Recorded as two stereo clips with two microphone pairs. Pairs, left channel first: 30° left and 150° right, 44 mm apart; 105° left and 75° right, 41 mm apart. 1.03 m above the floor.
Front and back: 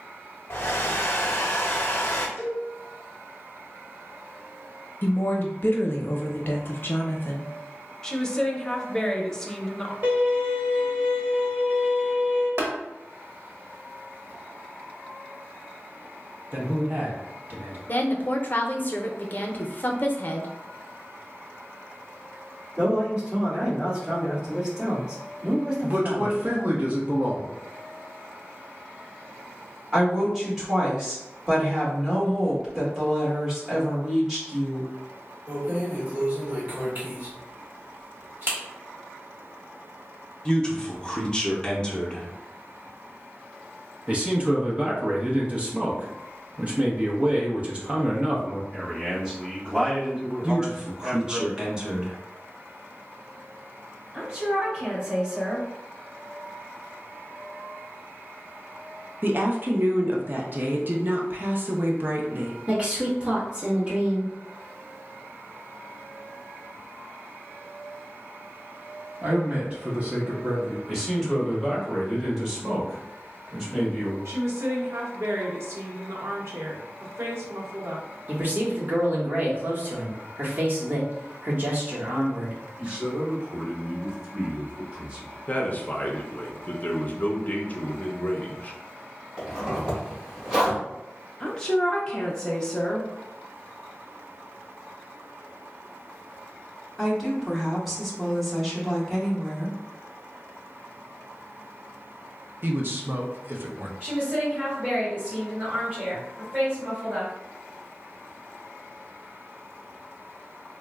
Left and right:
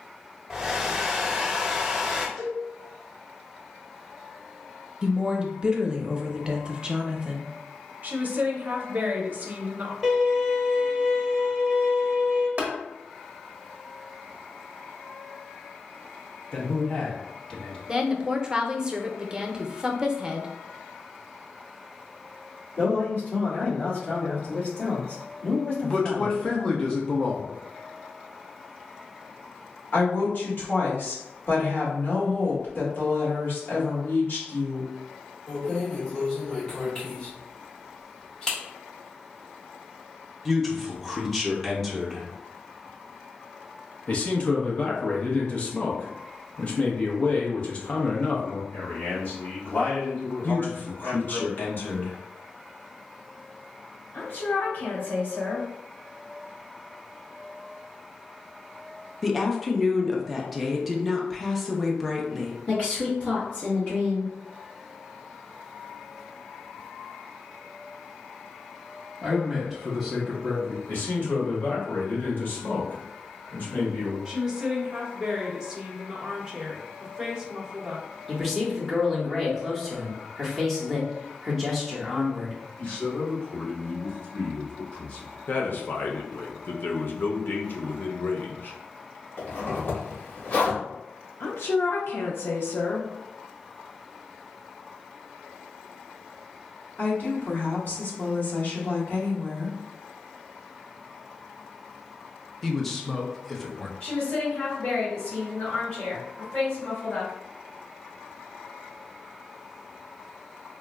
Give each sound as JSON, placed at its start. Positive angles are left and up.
{"t": 0.5, "sound": "a hair dryer", "azimuth_deg": 0, "distance_m": 0.6}
{"t": 2.4, "sound": "a cowbell", "azimuth_deg": 180, "distance_m": 1.3}
{"t": 5.0, "sound": "a woman speaking", "azimuth_deg": -10, "distance_m": 0.6}
{"t": 8.0, "sound": "a woman speaking", "azimuth_deg": -45, "distance_m": 0.6}
{"t": 10.0, "sound": "a violin", "azimuth_deg": -160, "distance_m": 1.1}
{"t": 12.6, "sound": "tapping", "azimuth_deg": -120, "distance_m": 0.8}
{"t": 16.5, "sound": "a man speaking", "azimuth_deg": 165, "distance_m": 1.1}
{"t": 17.9, "sound": "a woman speaking", "azimuth_deg": -10, "distance_m": 0.5}
{"t": 22.8, "sound": "a man speaking", "azimuth_deg": 135, "distance_m": 1.9}
{"t": 25.8, "sound": "a man speaking", "azimuth_deg": 165, "distance_m": 0.9}
{"t": 29.9, "sound": "a woman speaking", "azimuth_deg": 130, "distance_m": 1.6}
{"t": 35.5, "sound": "keys jangling", "azimuth_deg": 170, "distance_m": 1.1}
{"t": 40.5, "sound": "a man speaking", "azimuth_deg": 15, "distance_m": 0.7}
{"t": 44.1, "sound": "a man speaking", "azimuth_deg": 155, "distance_m": 0.8}
{"t": 48.7, "sound": "a man speaking", "azimuth_deg": 140, "distance_m": 1.6}
{"t": 50.4, "sound": "a man speaking", "azimuth_deg": 135, "distance_m": 0.7}
{"t": 54.1, "sound": "a woman speaking", "azimuth_deg": 135, "distance_m": 1.5}
{"t": 59.2, "sound": "a woman speaking", "azimuth_deg": -165, "distance_m": 0.6}
{"t": 62.7, "sound": "a woman speaking", "azimuth_deg": 150, "distance_m": 1.0}
{"t": 69.2, "sound": "a man speaking", "azimuth_deg": -170, "distance_m": 0.8}
{"t": 70.9, "sound": "a man speaking", "azimuth_deg": 125, "distance_m": 1.6}
{"t": 74.2, "sound": "a woman speaking", "azimuth_deg": -155, "distance_m": 0.8}
{"t": 78.3, "sound": "a man speaking", "azimuth_deg": -165, "distance_m": 1.0}
{"t": 82.8, "sound": "a man speaking", "azimuth_deg": 150, "distance_m": 1.6}
{"t": 85.5, "sound": "a man speaking", "azimuth_deg": 75, "distance_m": 0.6}
{"t": 89.4, "sound": "a zipper", "azimuth_deg": 135, "distance_m": 1.7}
{"t": 91.4, "sound": "a woman speaking", "azimuth_deg": 105, "distance_m": 0.5}
{"t": 97.0, "sound": "a woman speaking", "azimuth_deg": 120, "distance_m": 1.0}
{"t": 102.6, "sound": "a man speaking", "azimuth_deg": -175, "distance_m": 0.6}
{"t": 104.0, "sound": "a woman speaking", "azimuth_deg": 145, "distance_m": 2.0}